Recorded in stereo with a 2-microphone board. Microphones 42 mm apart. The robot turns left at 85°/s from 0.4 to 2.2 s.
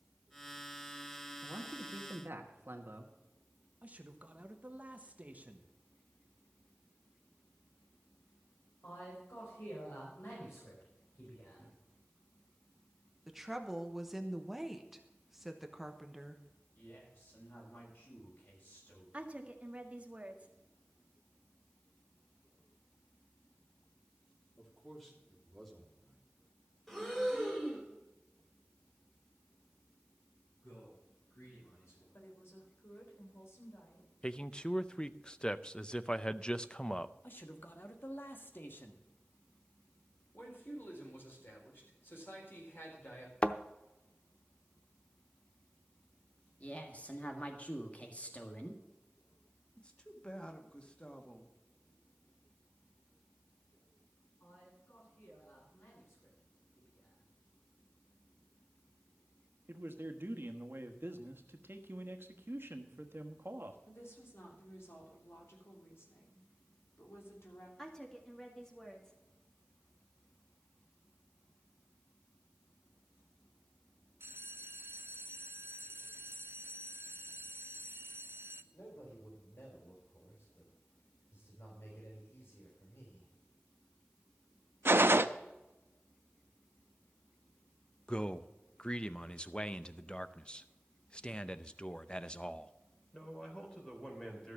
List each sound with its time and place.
1.4 s a man speaking: 50° right, 1.8 m; by 3.1 s 115° right, 1.8 m
3.8 s a man speaking: 35° right (ahead or behind), 1.2 m
8.8 s a man speaking: 80° left, 5 m
13.3 s a woman speaking: 5° right (ahead or behind), 1.0 m
16.7 s a woman speaking: 55° left (ahead or behind), 6.5 m
19.1 s a woman speaking: 30° right (ahead or behind), 1.7 m
24.6 s a man speaking: 10° left (ahead or behind), 3 m
26.9 s breathing: 10° left (ahead or behind), 4 m
30.6 s a man speaking: 80° left, 7 m
32.1 s a woman speaking: 85° left, 4 m
34.2 s a man speaking: 20° left (ahead or behind), 0.5 m
37.2 s a man speaking: 60° left (ahead or behind), 1.5 m
40.3 s a man speaking: 60° left (ahead or behind), 4 m
43.4 s a thud: 30° left (ahead or behind), 0.6 m
46.6 s a woman speaking: 35° left (ahead or behind), 1.8 m
49.8 s a woman speaking: 25° left (ahead or behind), 1.6 m
54.4 s a man speaking: 75° left (ahead or behind), 8 m
59.7 s a man speaking: 65° right (ahead or behind), 1.3 m
63.9 s a woman speaking: 80° left, 3 m
67.8 s a woman speaking: 15° left (ahead or behind), 2.5 m
74.2 s a bell: 65° right (ahead or behind), 0.5 m
78.7 s a man speaking: 70° left (ahead or behind), 5 m
84.8 s a gunshot: 65° right (ahead or behind), 0.6 m
88.1 s a man speaking: 25° left (ahead or behind), 0.5 m
93.1 s a man speaking: 20° left (ahead or behind), 3.5 m